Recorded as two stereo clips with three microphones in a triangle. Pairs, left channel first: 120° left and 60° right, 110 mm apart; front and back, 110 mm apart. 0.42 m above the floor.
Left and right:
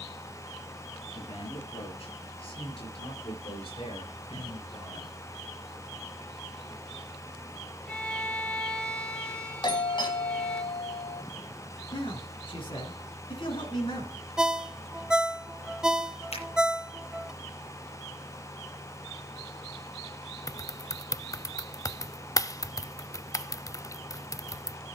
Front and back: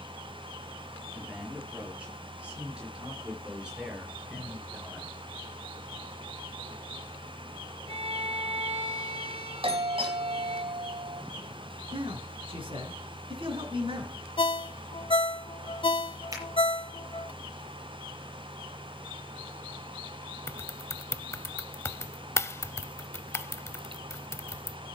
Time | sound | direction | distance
1.1 | a man speaking | 105° left | 8.5 m
7.9 | a violin | 160° right | 4 m
9.6 | a doorbell | 160° left | 3.5 m
11.9 | a man speaking | 150° left | 5 m
14.4 | a ringtone | 20° left | 0.6 m
16.3 | a finger snap | 120° left | 8 m
20.5 | typing on a keyboard | 60° left | 0.5 m